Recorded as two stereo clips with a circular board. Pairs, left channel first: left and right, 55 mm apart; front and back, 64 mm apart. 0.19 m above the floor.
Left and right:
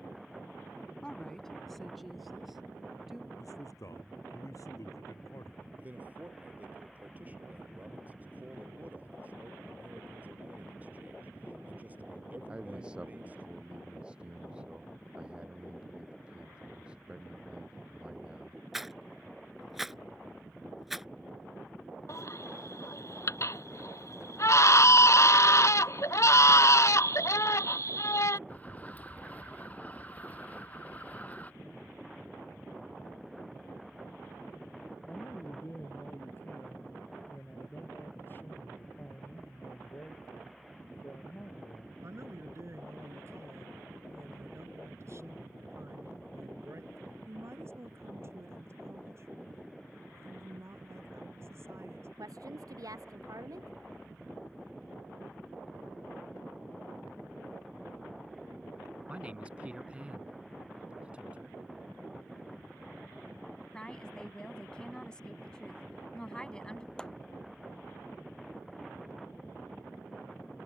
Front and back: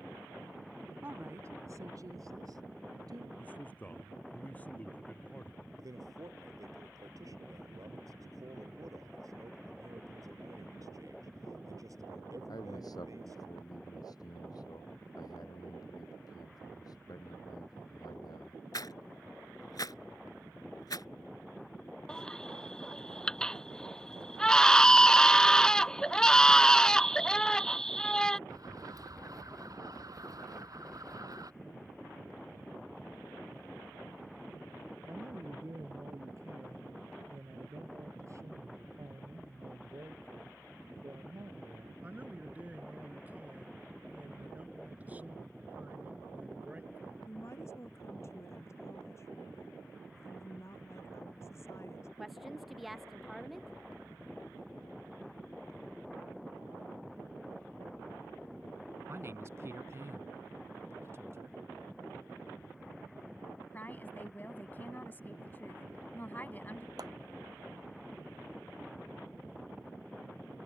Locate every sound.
1.0 s a woman speaking: 155° left; by 3.3 s 170° right
3.4 s a man speaking: 70° left
5.8 s a man speaking: 150° right
12.5 s a man speaking: 15° right
18.7 s a rattle: 5° right
22.1 s a baby crying: 75° left
28.5 s an alarm: 155° left
35.1 s a man speaking: 140° left
42.0 s a man speaking: 115° right
47.3 s a woman speaking: 45° right
52.2 s a woman speaking: 90° right
59.1 s a man speaking: 150° right
63.7 s a woman speaking: 30° left
67.0 s a clap: 165° left